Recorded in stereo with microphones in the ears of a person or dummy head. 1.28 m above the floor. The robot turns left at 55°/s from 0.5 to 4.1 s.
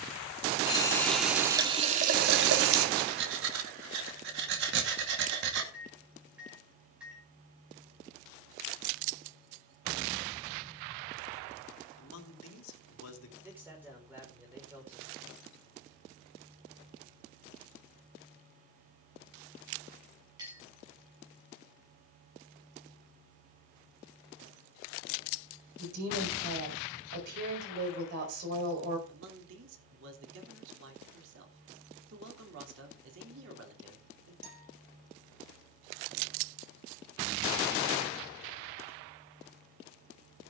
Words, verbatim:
Among these was the Nick sat down, grabbed me, and they fell to me. The demon plant, appearing to live without soil or... Among these was the governor's wife herself, who welcomed Rostov as a near relative.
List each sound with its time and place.
0.7 s a running tap: 30° left, 1.8 m; by 2.9 s 90° right, 1.8 m
3.0 s breathing: 55° right, 2 m; by 5.6 s 115° right, 2 m
5.7 s a microwave: 10° right (ahead or behind), 5.5 m
12.0 s a man speaking: 85° left, 3 m
13.4 s a man speaking: 10° right (ahead or behind), 5.5 m
20.4 s a clink: 25° right (ahead or behind), 7.5 m
25.8 s a woman speaking: 55° right (ahead or behind), 4.5 m
29.1 s a man speaking: 70° right (ahead or behind), 3 m
34.4 s a guitar: 80° right, 5.5 m